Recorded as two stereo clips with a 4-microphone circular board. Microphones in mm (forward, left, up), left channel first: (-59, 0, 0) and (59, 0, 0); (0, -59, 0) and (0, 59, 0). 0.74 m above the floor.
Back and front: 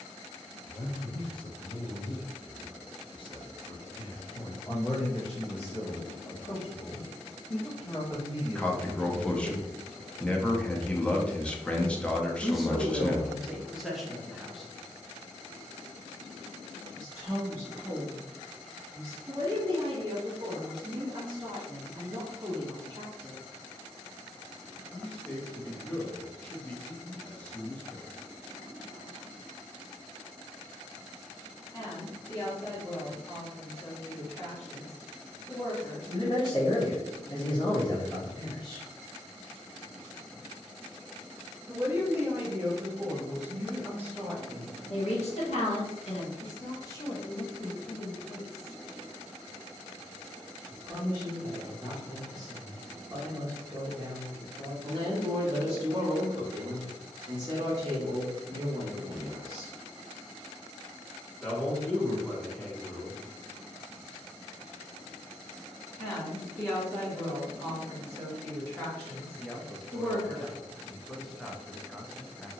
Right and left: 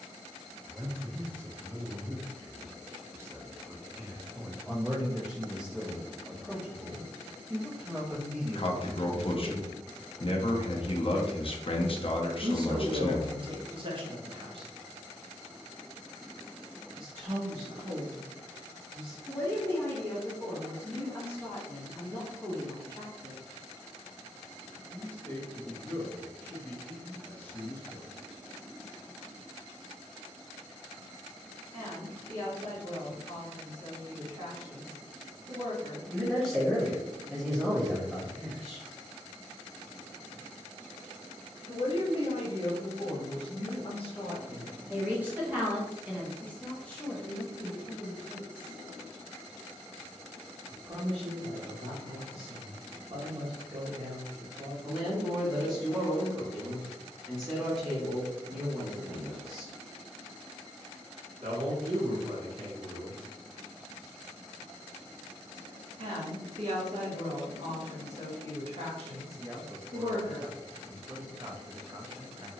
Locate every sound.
0.6 s a man speaking: 155° left, 0.6 m
4.7 s a man speaking: 170° left, 1.2 m
8.6 s a man speaking: 100° right, 0.6 m
12.4 s a man speaking: 85° left, 0.8 m
17.0 s a woman speaking: 60° left, 0.7 m
19.3 s a woman speaking: 25° right, 1.1 m
24.9 s a man speaking: 130° right, 0.6 m
31.7 s a woman speaking: 120° left, 1.9 m
36.1 s a man speaking: 170° right, 0.9 m
41.7 s a woman speaking: 70° right, 1.0 m
44.9 s a woman speaking: 165° left, 1.2 m
46.4 s a woman speaking: 155° right, 0.6 m
50.7 s a man speaking: 65° left, 0.8 m
54.8 s a woman speaking: 5° right, 0.8 m
61.4 s a man speaking: 105° left, 1.8 m
66.0 s a woman speaking: 110° left, 1.9 m
69.4 s a man speaking: 90° left, 0.6 m